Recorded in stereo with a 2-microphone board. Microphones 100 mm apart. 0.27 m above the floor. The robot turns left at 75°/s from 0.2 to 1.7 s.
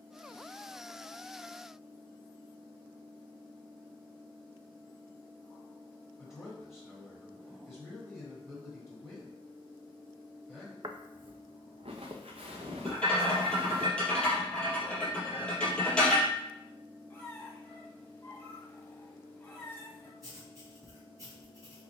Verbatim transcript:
Adroitness, however, is merely an ability to win. Okay?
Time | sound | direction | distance
6.2 | a man speaking | centre (ahead or behind) | 1.3 m
10.8 | footsteps | 45° right (ahead or behind) | 0.6 m
12.8 | a rattle | 10° left (ahead or behind) | 1.5 m
17.1 | a squeak | 20° left (ahead or behind) | 0.9 m
20.2 | writing | 40° right (ahead or behind) | 2.5 m